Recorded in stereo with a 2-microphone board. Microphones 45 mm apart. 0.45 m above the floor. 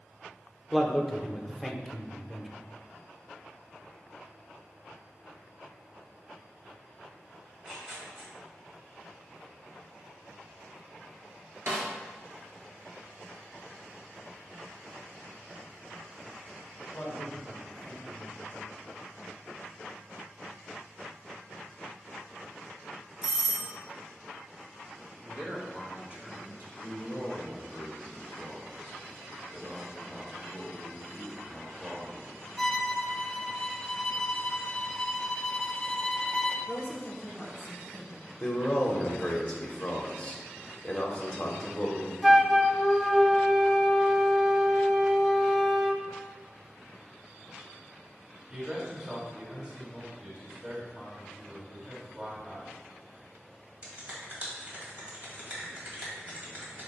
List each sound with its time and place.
0.7 s a man speaking: centre (ahead or behind), 0.8 m
7.5 s tearing paper: 10° right (ahead or behind), 2.5 m
11.7 s a snare drum: 70° right (ahead or behind), 1.9 m
16.9 s a man speaking: 30° left (ahead or behind), 3 m
23.2 s a doorbell: 20° right (ahead or behind), 1.7 m
25.2 s a man speaking: 35° right (ahead or behind), 1.4 m
26.8 s a man speaking: 55° right (ahead or behind), 1.7 m
32.6 s a violin: 5° left (ahead or behind), 0.8 m
36.7 s a woman speaking: 55° left (ahead or behind), 2 m
38.4 s a man speaking: 25° left (ahead or behind), 0.9 m
42.2 s a flute: 5° right (ahead or behind), 0.6 m
48.5 s a man speaking: 25° right (ahead or behind), 1.6 m
53.8 s a finger snap: 35° right (ahead or behind), 2 m